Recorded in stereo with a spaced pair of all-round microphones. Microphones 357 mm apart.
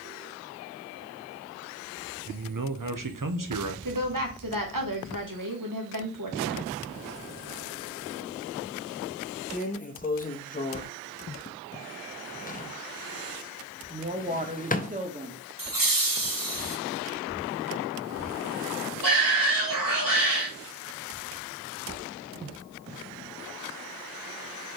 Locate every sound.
2.2 s a man speaking: 60° right (ahead or behind), 0.8 m
3.9 s a woman speaking: 65° right (ahead or behind), 1.4 m
9.5 s a drawer: 25° left (ahead or behind), 0.6 m
13.9 s a woman speaking: 20° right (ahead or behind), 0.9 m
15.6 s laughter: 65° right (ahead or behind), 1.0 m
19.0 s a shout: 65° right (ahead or behind), 2.5 m